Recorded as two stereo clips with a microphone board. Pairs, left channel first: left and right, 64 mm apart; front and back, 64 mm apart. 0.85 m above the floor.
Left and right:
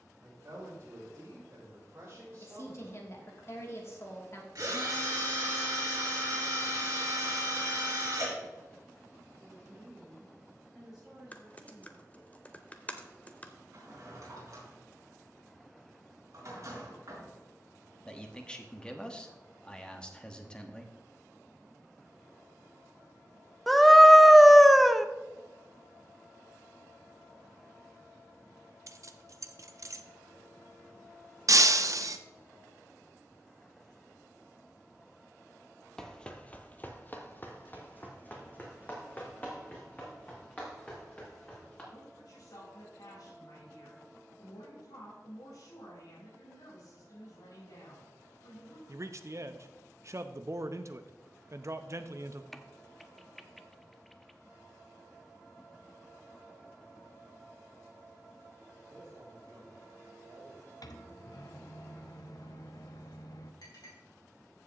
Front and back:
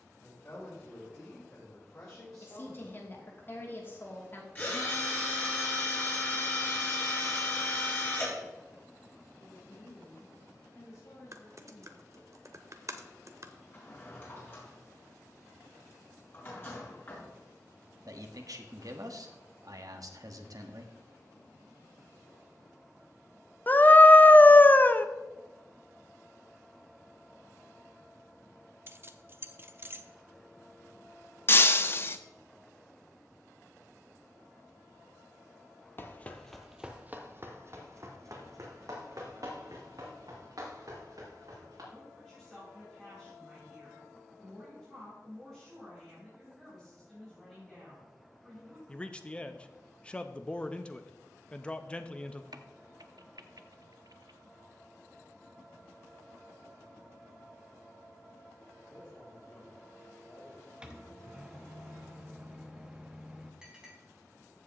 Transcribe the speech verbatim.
And fell into a deep and refreshing slumber. It seemed to him that her clarity of soul found That you think she can give us? I asked hesitantly. He reached the edge, shoved the board into it, and dropped gently into...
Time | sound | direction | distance
0.2 | a man speaking | 45° right | 5.5 m
2.4 | a woman speaking | 50° left | 2.5 m
4.5 | a drill | 60° right | 3.5 m
9.4 | a woman speaking | 5° right | 3 m
11.3 | typing on a keyboard | 155° left | 0.8 m
13.7 | a drawer | 50° right | 4 m
18.1 | a man speaking | 165° left | 1.2 m
23.7 | a scream | 5° left | 0.6 m
28.9 | keys jangling | 125° right | 0.6 m
31.5 | breaking glass | 55° right | 0.6 m
36.0 | running footsteps | 15° left | 1.0 m
41.9 | a woman speaking | 95° left | 4 m
48.9 | a man speaking | 70° right | 0.6 m
52.5 | a crack | straight behind | 0.6 m
58.9 | a man speaking | 45° right | 5.5 m
60.8 | a microwave | 105° left | 0.8 m
63.6 | a clink | 100° left | 4 m